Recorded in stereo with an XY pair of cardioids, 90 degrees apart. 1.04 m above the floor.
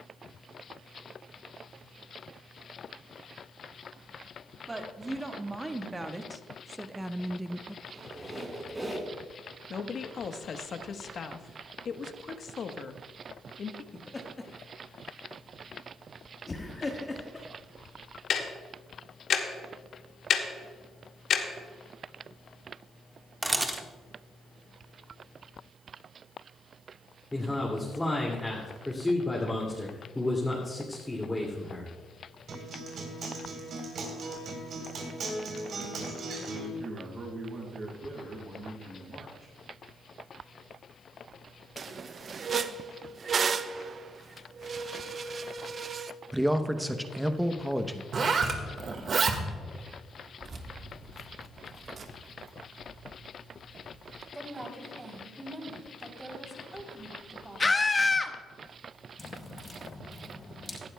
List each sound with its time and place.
4.7 s a woman speaking: 25° right, 2 m; by 7.8 s 5° left, 0.5 m
7.8 s a squeak: 30° right, 3.5 m
9.7 s a woman speaking: 55° left, 1.1 m
13.9 s laughter: 25° left, 1.5 m
18.3 s ticking: 65° left, 1.8 m
23.4 s a camera shutter: 15° right, 1.6 m
27.3 s a man speaking: 10° left, 2.5 m
32.5 s a guitar: 70° right, 4 m
36.8 s a man speaking: 50° right, 6.5 m
41.8 s a squeak: 50° right, 0.6 m
46.3 s a man speaking: 5° right, 0.9 m
48.1 s a zipper: 50° right, 1.7 m
50.4 s keys jangling: 55° right, 1.4 m
54.3 s a woman speaking: 20° right, 3.5 m
57.6 s a scream: 25° left, 1.5 m
59.2 s dripping: 25° left, 5 m